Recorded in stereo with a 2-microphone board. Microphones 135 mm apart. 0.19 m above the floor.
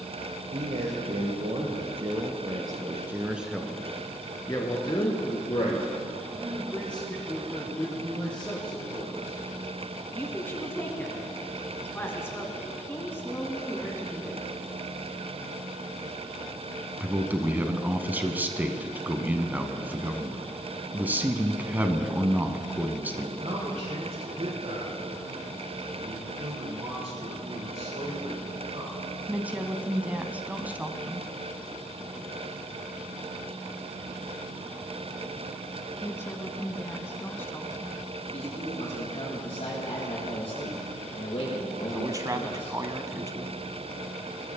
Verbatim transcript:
He has been one of General Lansdowne's dearest helpers. Yet while dealing with Gray, I'm afraid Skipper would with me myself suppose. You think she will take him? Plus, I spoke to King's local American Day. I vote that we have an officer of state to go in and out of the government, receiving cabinet or not, according to state. Not a chance to hit that. Mitchell and dance, don't stop them. Mitchell and dance, don't stop them. These people must have come beside Admiral Palestine and waited. Which rabbit to call your attention?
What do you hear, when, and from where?
0.5 s a man speaking: 60° right (ahead or behind), 4 m; by 5.8 s 50° left (ahead or behind), 3.5 m
6.3 s a man speaking: 10° left (ahead or behind), 5 m
10.1 s a woman speaking: 15° left (ahead or behind), 2.5 m
17.0 s a man speaking: 15° right (ahead or behind), 1.4 m
23.4 s a man speaking: 45° right (ahead or behind), 5.5 m
29.3 s a woman speaking: 10° right (ahead or behind), 1.1 m
36.0 s a woman speaking: 15° left (ahead or behind), 1.6 m
38.3 s a man speaking: 50° left (ahead or behind), 6 m
41.9 s a man speaking: 25° right (ahead or behind), 1.0 m